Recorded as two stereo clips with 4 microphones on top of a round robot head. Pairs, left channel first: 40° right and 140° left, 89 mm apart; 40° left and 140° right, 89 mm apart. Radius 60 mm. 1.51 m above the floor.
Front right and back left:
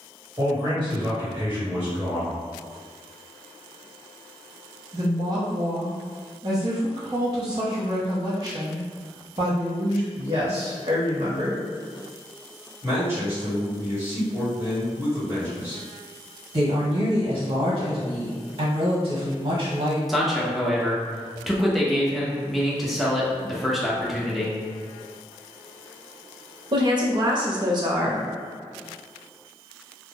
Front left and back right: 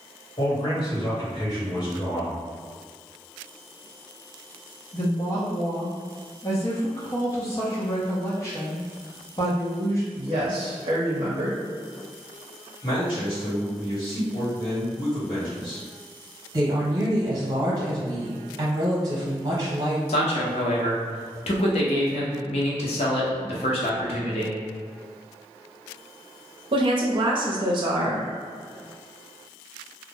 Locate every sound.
0.4 s a man speaking: 85° left, 1.5 m
4.9 s a woman speaking: 95° left, 0.8 m
10.1 s a man speaking: 175° left, 0.7 m
12.8 s a man speaking: 85° left, 1.4 m
16.5 s a woman speaking: 170° left, 1.2 m
20.1 s a man speaking: 55° left, 0.7 m
26.7 s a woman speaking: 175° right, 0.7 m